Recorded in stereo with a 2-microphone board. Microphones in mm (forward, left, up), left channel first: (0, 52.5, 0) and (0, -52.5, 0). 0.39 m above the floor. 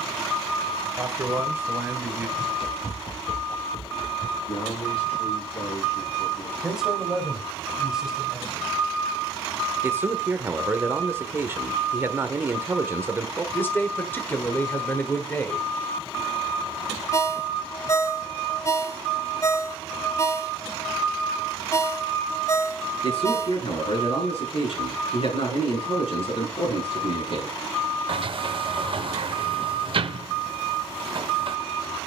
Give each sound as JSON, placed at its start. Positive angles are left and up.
{"t": 1.0, "sound": "a man speaking", "side_deg": -20, "distance_m": 1.2}
{"t": 2.4, "sound": "running footsteps", "side_deg": 60, "distance_m": 6.5}
{"t": 4.5, "sound": "a man speaking", "side_deg": 75, "distance_m": 5.5}
{"t": 6.6, "sound": "a man speaking", "side_deg": -5, "distance_m": 2.0}
{"t": 9.8, "sound": "a man speaking", "side_deg": -20, "distance_m": 0.8}
{"t": 13.5, "sound": "a man speaking", "side_deg": 20, "distance_m": 1.5}
{"t": 17.1, "sound": "a ringtone", "side_deg": 30, "distance_m": 0.8}
{"t": 23.0, "sound": "a man speaking", "side_deg": 75, "distance_m": 5.5}
{"t": 28.1, "sound": "a sliding door", "side_deg": -55, "distance_m": 0.5}